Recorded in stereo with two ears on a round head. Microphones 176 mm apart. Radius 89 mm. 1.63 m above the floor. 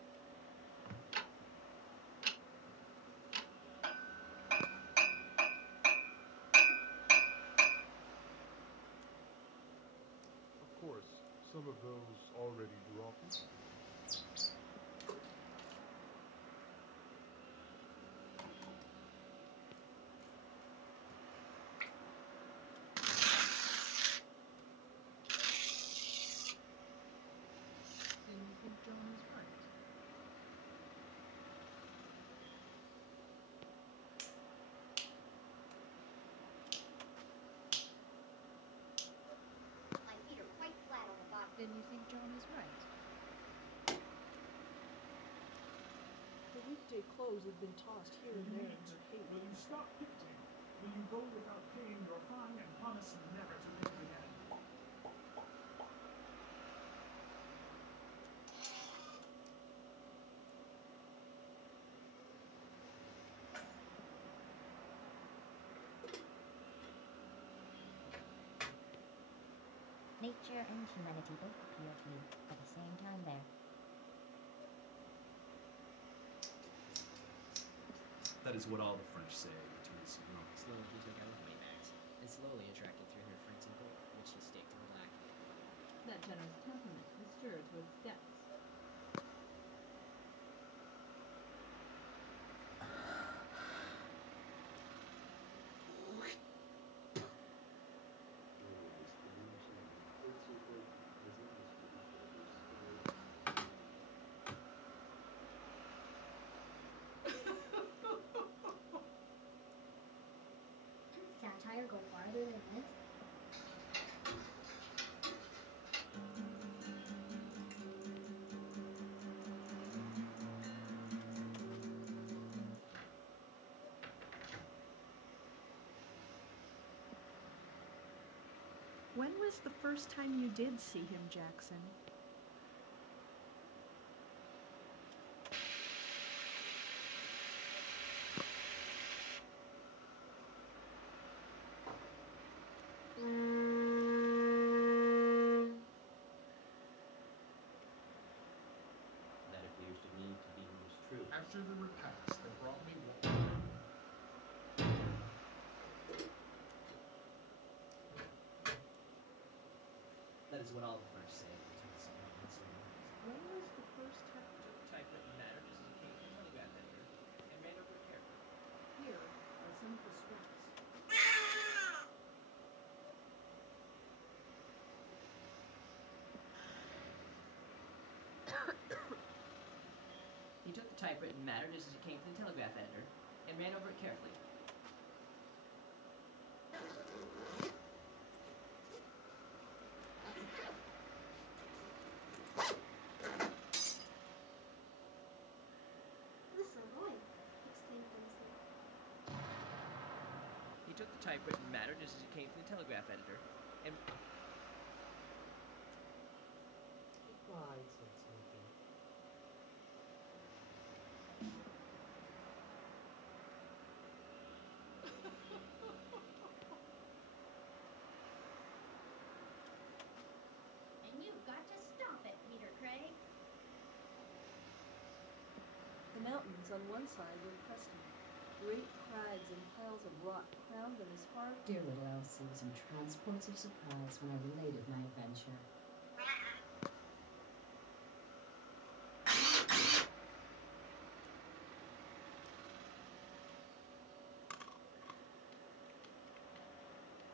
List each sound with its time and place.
0.8 s ticking: 50° right (ahead or behind), 1.2 m
3.8 s hammering: 40° right (ahead or behind), 6 m
10.6 s a man speaking: 10° left (ahead or behind), 0.8 m
13.2 s a bird: 10° left (ahead or behind), 3.5 m
15.0 s a splash: 60° right (ahead or behind), 1.6 m
18.4 s a crack: 20° right (ahead or behind), 3 m
23.0 s tearing paper: 75° right (ahead or behind), 0.7 m
28.3 s a woman speaking: 60° right (ahead or behind), 1.2 m
34.2 s a finger snap: 80° right, 1.7 m
40.0 s a woman speaking: 50° right (ahead or behind), 6 m
41.6 s a woman speaking: 40° right (ahead or behind), 0.7 m
43.9 s a pop: centre (ahead or behind), 2 m
46.5 s a woman speaking: 30° left (ahead or behind), 0.6 m
48.3 s a woman speaking: 85° right, 4 m
54.5 s a pop: 35° right (ahead or behind), 2.5 m
58.5 s a camera shutter: 25° right (ahead or behind), 4.5 m
63.5 s keys jangling: centre (ahead or behind), 2.5 m
65.8 s dishes clattering: 5° right (ahead or behind), 1.9 m
70.2 s a woman speaking: 35° left (ahead or behind), 0.9 m
76.4 s scissors: 65° right (ahead or behind), 2.5 m
78.4 s a man speaking: 90° right, 1.7 m
80.6 s a man speaking: 60° right (ahead or behind), 1.2 m
86.0 s a woman speaking: 20° left (ahead or behind), 1.2 m
92.8 s breathing: 5° right (ahead or behind), 2.5 m
95.9 s throat clearing: 50° right (ahead or behind), 1.1 m
98.6 s a man speaking: 50° right (ahead or behind), 5.5 m
103.5 s a cupboard door: 5° left (ahead or behind), 0.6 m
107.2 s a giggle: 55° right (ahead or behind), 2.5 m
111.1 s a woman speaking: 85° right, 3.5 m
113.5 s ticking: 80° right, 5.5 m
116.1 s a guitar: 30° right (ahead or behind), 2.5 m
122.9 s a cupboard door: 65° right (ahead or behind), 2.5 m
129.2 s a woman speaking: 70° right (ahead or behind), 0.8 m
135.5 s a hiss: 45° right (ahead or behind), 1.0 m
141.9 s a clink: 20° right (ahead or behind), 2.5 m
143.2 s a flute: 25° left (ahead or behind), 0.6 m
149.5 s a man speaking: 20° right (ahead or behind), 2.0 m
151.3 s a man speaking: 80° right, 2 m
153.2 s a thud: 65° right (ahead or behind), 4 m
155.8 s dishes clattering: 75° right (ahead or behind), 5 m
160.5 s a man speaking: 30° right (ahead or behind), 4.5 m
163.2 s a woman speaking: 25° right (ahead or behind), 1.2 m
164.5 s a man speaking: 40° right (ahead or behind), 4 m
169.0 s a woman speaking: 40° right (ahead or behind), 3.5 m
171.1 s a baby crying: 75° right (ahead or behind), 5 m
176.5 s whispering: 75° right (ahead or behind), 4 m
178.5 s a cough: 5° right (ahead or behind), 0.5 m
180.7 s a man speaking: 75° right (ahead or behind), 2 m
186.7 s a zipper: centre (ahead or behind), 1.3 m
193.7 s breaking glass: 35° right (ahead or behind), 5 m
196.5 s a woman speaking: 70° right (ahead or behind), 5 m
199.3 s an explosion: 25° right (ahead or behind), 0.9 m
200.9 s a man speaking: 50° right (ahead or behind), 0.7 m
204.1 s a drawer: 40° right (ahead or behind), 5.5 m
207.2 s a man speaking: 10° left (ahead or behind), 4 m
211.4 s a snare drum: 45° right (ahead or behind), 2 m
215.0 s a giggle: 25° right (ahead or behind), 1.0 m
221.0 s a woman speaking: 40° right (ahead or behind), 3 m
226.1 s a woman speaking: 25° right (ahead or behind), 1.6 m
231.7 s a woman speaking: 45° right (ahead or behind), 3 m
236.2 s a cat meowing: 45° right (ahead or behind), 1.5 m
239.3 s a drill: 75° right (ahead or behind), 4.5 m
244.5 s chewing: 5° left (ahead or behind), 0.9 m